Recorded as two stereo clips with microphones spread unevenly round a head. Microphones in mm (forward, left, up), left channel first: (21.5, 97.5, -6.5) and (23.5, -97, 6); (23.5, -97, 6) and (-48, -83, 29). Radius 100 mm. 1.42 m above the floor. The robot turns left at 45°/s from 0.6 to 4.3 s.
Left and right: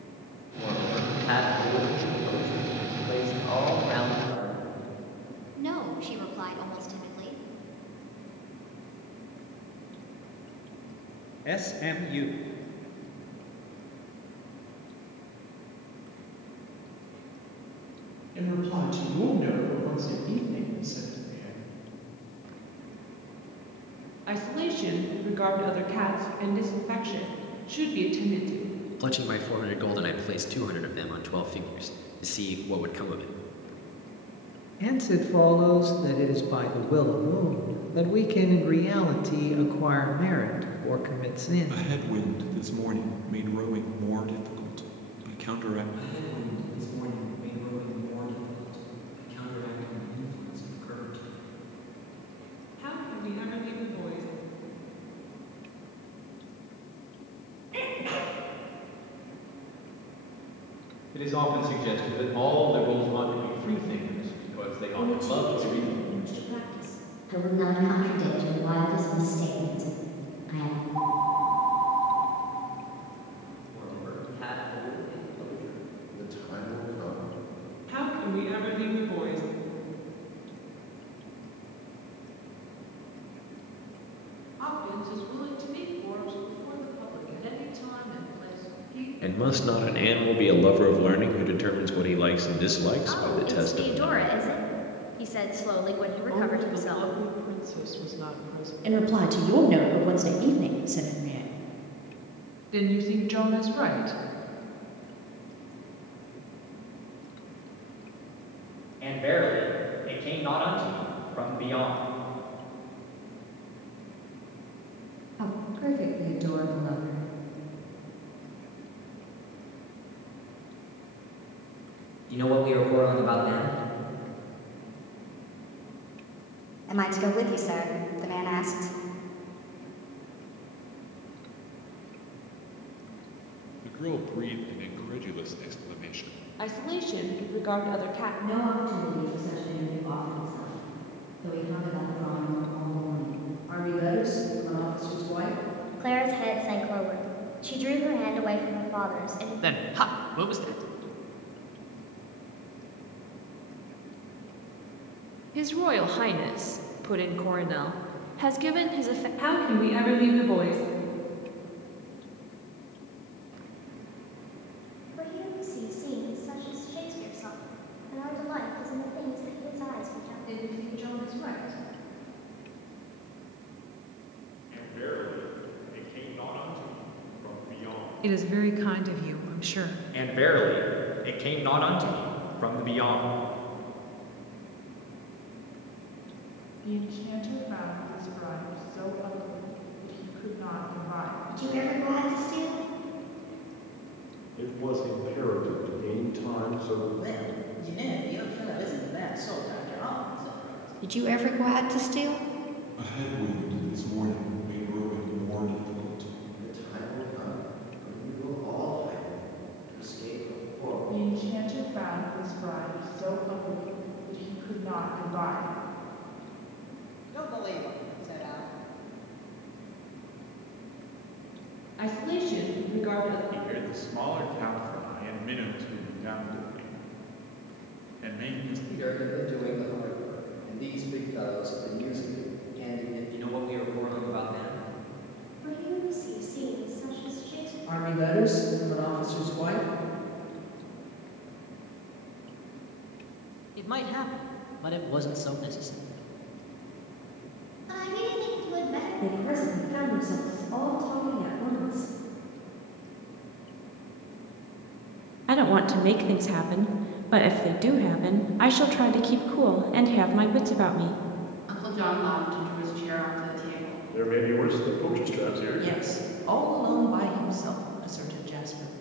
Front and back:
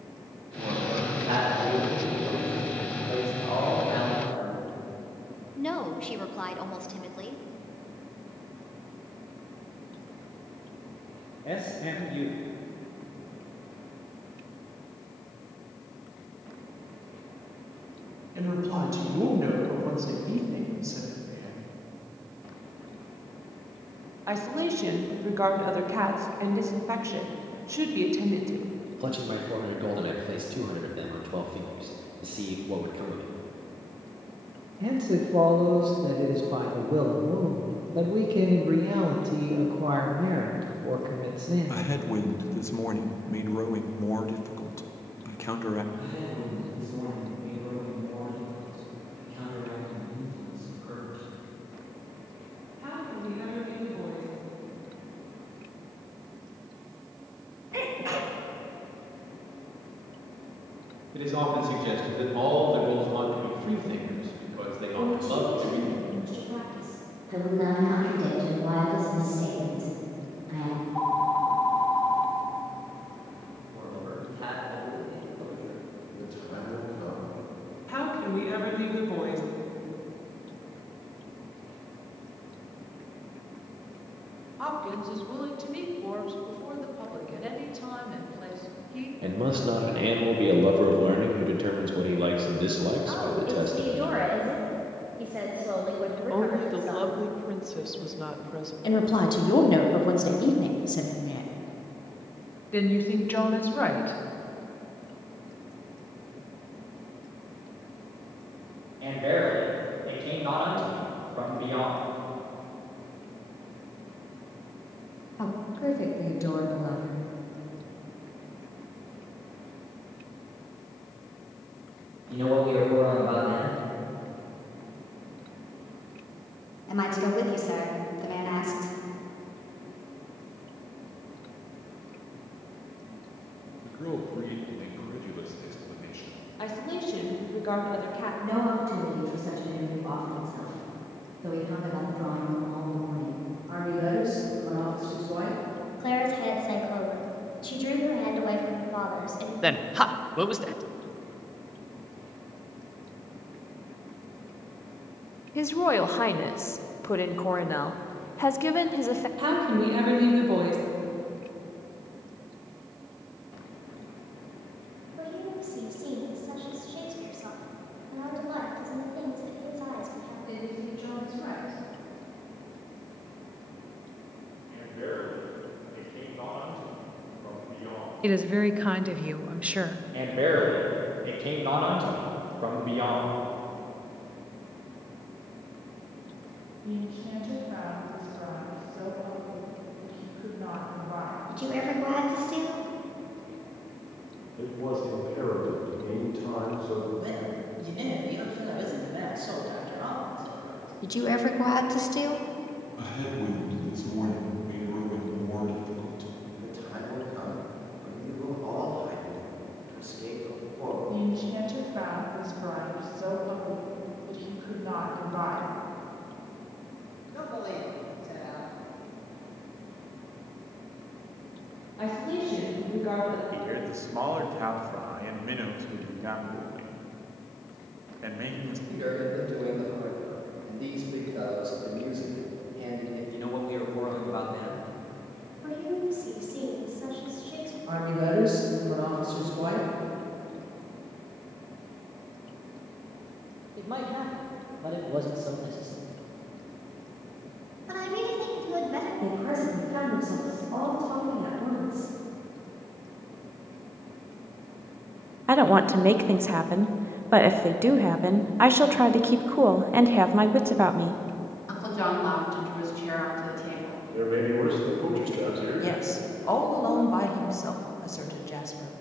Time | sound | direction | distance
0.6 | a man speaking | 160° left | 1.4 m
5.5 | a woman speaking | 95° right | 0.7 m
11.4 | a man speaking | 50° left | 0.6 m
18.4 | a woman speaking | 150° right | 1.5 m
24.3 | a woman speaking | 140° right | 1.0 m
29.0 | a man speaking | 120° left | 0.5 m
34.8 | a man speaking | 130° left | 0.6 m
41.7 | a man speaking | 70° right | 0.7 m
45.9 | a man speaking | 100° left | 3.5 m
52.8 | a woman speaking | 95° left | 1.8 m
57.7 | a sneeze | 150° right | 1.1 m
61.1 | a man speaking | 160° left | 1.3 m
65.0 | a woman speaking | 145° left | 1.6 m
67.3 | a woman speaking | 115° left | 1.6 m
70.8 | a phone ringing | 110° right | 0.7 m
73.7 | a man speaking | 175° left | 2.5 m
76.1 | a man speaking | 20° left | 2 m
77.9 | a woman speaking | 60° right | 1.9 m
84.6 | a woman speaking | 115° right | 1.6 m
89.2 | a man speaking | 135° left | 0.5 m
93.1 | a woman speaking | 85° left | 0.8 m
96.3 | a woman speaking | 105° right | 1.0 m
98.8 | a woman speaking | 35° right | 0.7 m
102.7 | a woman speaking | 80° right | 1.0 m
109.0 | a man speaking | 170° left | 2.5 m
115.4 | a woman speaking | 65° right | 1.1 m
122.3 | a man speaking | 105° left | 1.6 m
126.9 | a woman speaking | 15° left | 1.0 m
133.8 | a man speaking | 45° left | 0.6 m
136.6 | a woman speaking | 20° left | 0.8 m
138.4 | a woman speaking | 145° right | 1.5 m
143.7 | a woman speaking | 135° left | 2 m
146.0 | a woman speaking | 5° right | 1.1 m
149.6 | a man speaking | 105° right | 0.6 m
155.6 | a woman speaking | 75° right | 0.5 m
159.4 | a woman speaking | 175° left | 1.1 m
165.2 | a woman speaking | 170° left | 1.4 m
170.4 | a woman speaking | 5° left | 2.5 m
174.7 | a man speaking | 45° left | 1.6 m
178.2 | a woman speaking | 110° right | 0.5 m
180.1 | a man speaking | 120° left | 0.9 m
186.8 | a woman speaking | 115° left | 1.5 m
191.5 | a woman speaking | 110° right | 1.6 m
194.6 | a man speaking | 40° left | 1.7 m
197.2 | a man speaking | 160° left | 1.6 m
201.0 | a woman speaking | 30° right | 0.7 m
203.0 | a man speaking | 25° right | 2.5 m
206.5 | a man speaking | 130° right | 3.5 m
211.1 | a woman speaking | 165° right | 1.9 m
217.3 | a man speaking | 30° left | 1.5 m
222.0 | a woman speaking | 50° left | 1.1 m
223.5 | a man speaking | 140° right | 1.0 m
228.9 | a man speaking | 155° left | 1.6 m
233.3 | a man speaking | 55° right | 1.4 m
235.6 | a woman speaking | 120° right | 3 m
237.9 | a woman speaking | 155° left | 1.5 m
243.8 | a man speaking | 100° left | 0.6 m
247.9 | a woman speaking | 130° right | 2 m
249.2 | a woman speaking | 155° left | 1.1 m
255.5 | a woman speaking | 125° right | 0.5 m
261.7 | a woman speaking | 60° right | 2.5 m
264.1 | a man speaking | 140° left | 1.2 m
265.8 | a woman speaking | 65° right | 1.3 m